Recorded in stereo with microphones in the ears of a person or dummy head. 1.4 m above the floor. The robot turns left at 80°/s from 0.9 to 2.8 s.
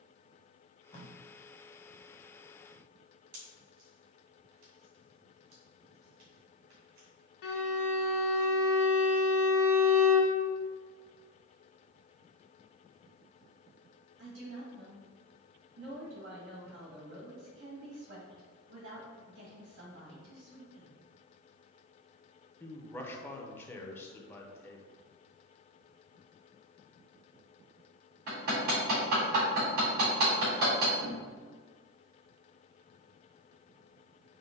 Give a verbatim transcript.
I do not know, nor do I know how the roads can be swept without getting somebody to sweep them. Two rush-bottom chairs stood by the table.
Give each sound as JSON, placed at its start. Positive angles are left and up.
{"t": 0.9, "sound": "tape being pulled", "side_deg": 30, "distance_m": 0.7}
{"t": 3.3, "sound": "a pop", "side_deg": -65, "distance_m": 1.8}
{"t": 7.4, "sound": "a violin", "side_deg": 75, "distance_m": 0.7}
{"t": 14.2, "sound": "a woman speaking", "side_deg": -70, "distance_m": 1.9}
{"t": 22.6, "sound": "a man speaking", "side_deg": 10, "distance_m": 0.6}
{"t": 28.3, "sound": "hammering", "side_deg": -50, "distance_m": 1.9}
{"t": 31.0, "sound": "a thud", "side_deg": -25, "distance_m": 1.5}